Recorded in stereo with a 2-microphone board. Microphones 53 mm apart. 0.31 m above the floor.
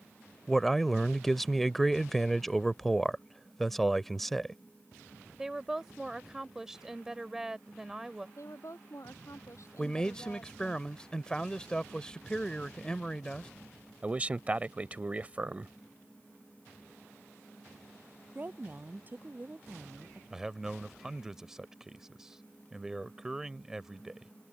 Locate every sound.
0.5 s a man speaking: 5° left (ahead or behind)
5.4 s a woman speaking: 10° right (ahead or behind)
8.4 s a woman speaking: 60° left (ahead or behind)
9.8 s a man speaking: 15° left (ahead or behind)
14.0 s a man speaking: 25° right (ahead or behind)
18.4 s a woman speaking: 35° right (ahead or behind)
20.3 s a man speaking: 10° right (ahead or behind)